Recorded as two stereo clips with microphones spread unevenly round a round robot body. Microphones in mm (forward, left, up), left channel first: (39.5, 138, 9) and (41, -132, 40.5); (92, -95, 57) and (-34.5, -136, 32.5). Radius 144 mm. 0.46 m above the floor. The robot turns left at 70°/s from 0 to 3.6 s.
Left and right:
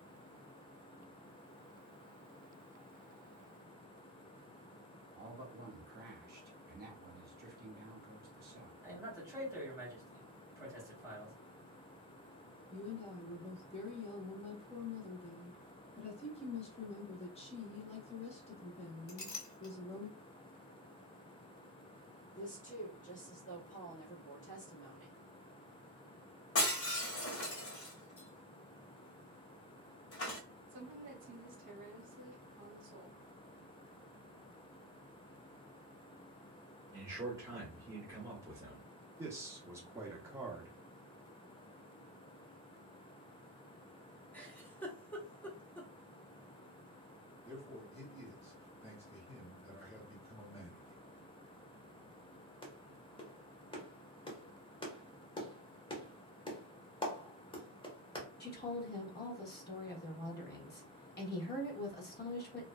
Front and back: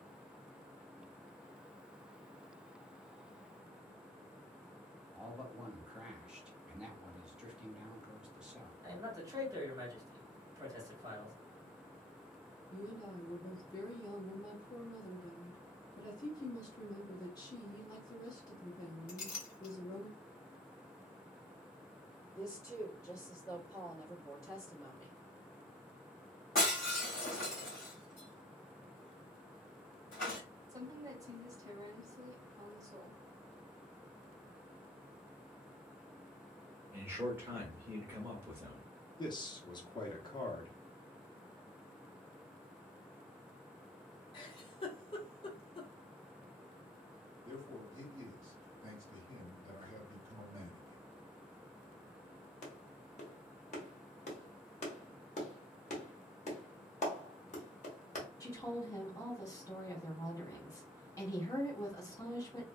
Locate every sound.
5.1 s a man speaking: 105° right, 1.1 m
8.8 s a man speaking: 175° right, 1.4 m
12.7 s a woman speaking: 75° left, 0.8 m
19.1 s a clink: 50° left, 1.1 m
22.4 s a woman speaking: 90° left, 1.4 m
26.6 s breaking glass: 50° left, 1.1 m
30.7 s a woman speaking: 140° right, 1.1 m
36.9 s a man speaking: 170° right, 1.2 m
39.2 s a man speaking: 5° right, 0.7 m
44.3 s a giggle: 30° left, 0.7 m
47.5 s a man speaking: 145° left, 1.3 m
52.6 s a clap: 35° left, 1.0 m
58.4 s a woman speaking: 90° left, 0.9 m